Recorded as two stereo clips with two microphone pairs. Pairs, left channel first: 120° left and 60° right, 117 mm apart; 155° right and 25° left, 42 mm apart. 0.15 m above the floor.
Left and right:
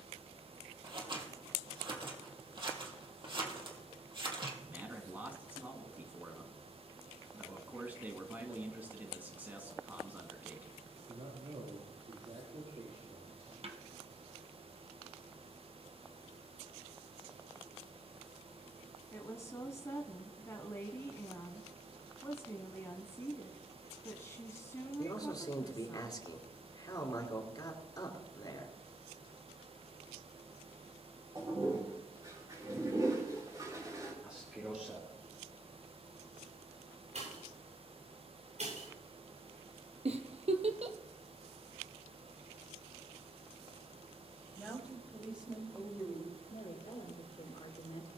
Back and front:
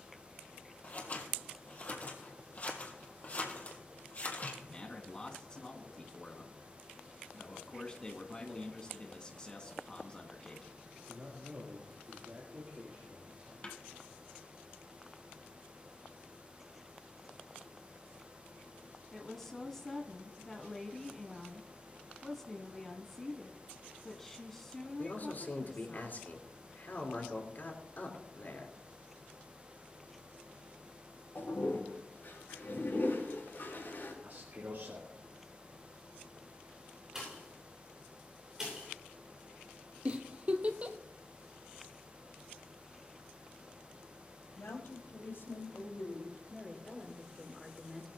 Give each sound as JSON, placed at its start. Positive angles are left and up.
{"t": 0.8, "sound": "scissors", "azimuth_deg": -105, "distance_m": 2.5}
{"t": 4.6, "sound": "a man speaking", "azimuth_deg": -115, "distance_m": 1.6}
{"t": 11.1, "sound": "a man speaking", "azimuth_deg": -35, "distance_m": 4.0}
{"t": 13.6, "sound": "a snare drum", "azimuth_deg": -90, "distance_m": 1.4}
{"t": 19.1, "sound": "a woman speaking", "azimuth_deg": 135, "distance_m": 1.1}
{"t": 25.0, "sound": "a man speaking", "azimuth_deg": 170, "distance_m": 3.0}
{"t": 31.4, "sound": "a toilet flushing", "azimuth_deg": -115, "distance_m": 6.0}
{"t": 34.2, "sound": "a man speaking", "azimuth_deg": 20, "distance_m": 2.5}
{"t": 37.1, "sound": "a pop", "azimuth_deg": -50, "distance_m": 9.0}
{"t": 40.0, "sound": "a giggle", "azimuth_deg": -30, "distance_m": 1.2}
{"t": 44.5, "sound": "a woman speaking", "azimuth_deg": -140, "distance_m": 5.5}
{"t": 46.5, "sound": "a woman speaking", "azimuth_deg": 115, "distance_m": 3.5}